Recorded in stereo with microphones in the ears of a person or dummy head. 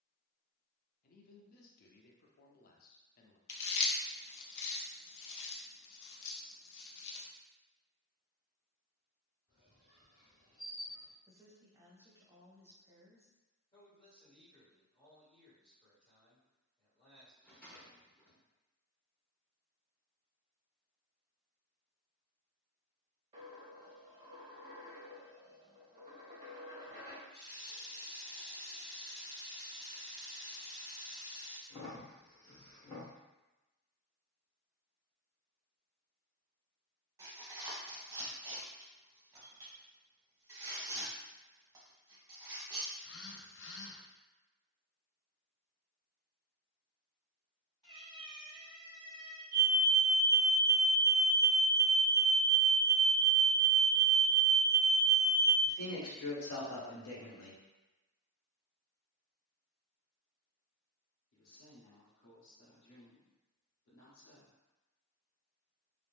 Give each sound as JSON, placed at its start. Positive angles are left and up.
{"t": 1.0, "sound": "a man speaking", "side_deg": 50, "distance_m": 0.5}
{"t": 3.5, "sound": "chewing", "side_deg": 60, "distance_m": 0.5}
{"t": 9.5, "sound": "a squeak", "side_deg": 20, "distance_m": 1.4}
{"t": 11.3, "sound": "a woman speaking", "side_deg": -15, "distance_m": 0.8}
{"t": 13.7, "sound": "a man speaking", "side_deg": 20, "distance_m": 1.3}
{"t": 17.4, "sound": "a rattle", "side_deg": 5, "distance_m": 0.8}
{"t": 23.3, "sound": "a dropped coin", "side_deg": -20, "distance_m": 0.8}
{"t": 27.3, "sound": "a running tap", "side_deg": 25, "distance_m": 0.5}
{"t": 31.7, "sound": "a crack", "side_deg": 20, "distance_m": 1.2}
{"t": 37.2, "sound": "tearing paper", "side_deg": -20, "distance_m": 0.8}
{"t": 42.9, "sound": "a phone buzzing", "side_deg": 50, "distance_m": 0.5}
{"t": 47.8, "sound": "a cat meowing", "side_deg": 20, "distance_m": 1.3}
{"t": 49.5, "sound": "a fire alarm", "side_deg": -10, "distance_m": 0.8}
{"t": 55.6, "sound": "a man speaking", "side_deg": 85, "distance_m": 0.9}
{"t": 61.3, "sound": "a man speaking", "side_deg": 65, "distance_m": 0.7}